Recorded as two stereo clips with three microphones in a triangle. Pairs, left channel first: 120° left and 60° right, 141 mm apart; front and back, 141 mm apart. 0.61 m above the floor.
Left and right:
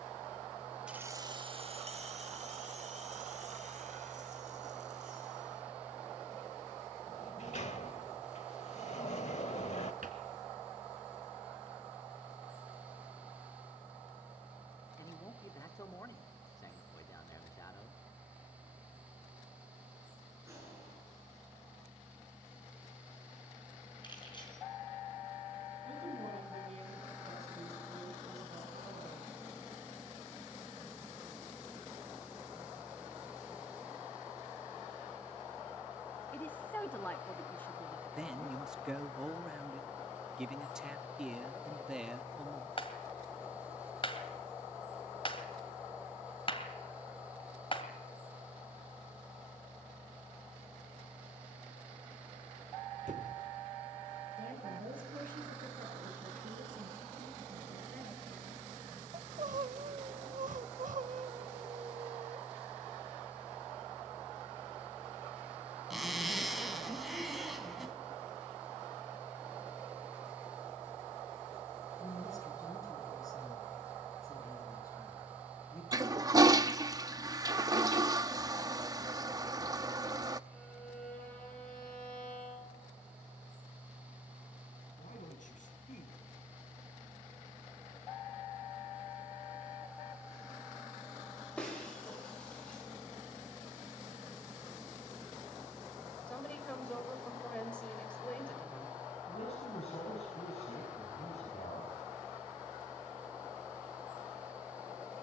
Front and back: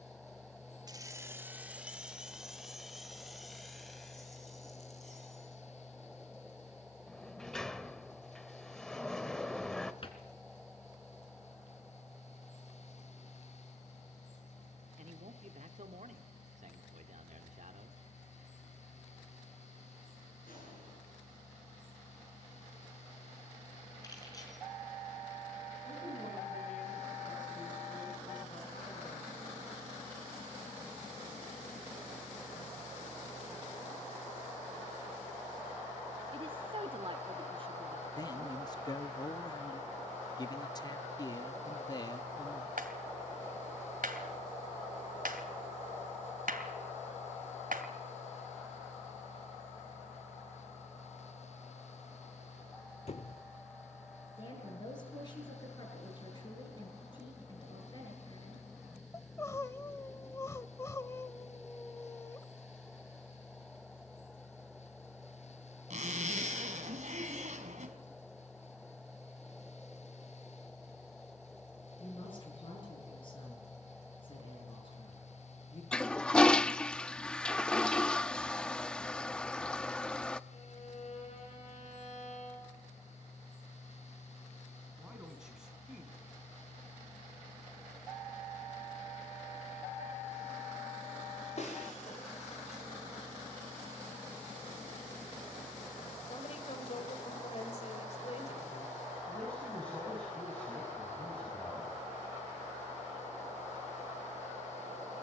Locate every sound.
0.9 s keys jangling: 140° right, 0.6 m; by 5.6 s 85° right, 4.5 m
7.1 s a sliding door: 85° left, 0.9 m
10.0 s a cupboard door: 50° right, 2.5 m
15.0 s a man speaking: 175° right, 1.3 m
20.5 s a gunshot: 10° left, 9.5 m
24.0 s keys jangling: 65° left, 5.5 m
25.9 s a woman speaking: 25° right, 6 m
36.3 s a woman speaking: 170° right, 0.8 m
38.2 s a man speaking: 20° left, 0.7 m
42.8 s a clap: 170° left, 2.5 m
53.1 s a squeak: 35° right, 0.6 m
54.4 s a woman speaking: 55° right, 8 m
59.1 s crying: 65° right, 0.6 m
65.9 s a zipper: 150° right, 2.5 m
72.0 s a woman speaking: 55° left, 8 m
75.9 s a toilet flushing: 75° right, 0.6 m
80.5 s a violin: 40° left, 6.5 m
85.0 s a man speaking: 95° left, 4.5 m
91.6 s breaking glass: 35° left, 6.5 m
96.3 s a woman speaking: 40° left, 2.5 m
99.3 s a man speaking: 80° left, 5 m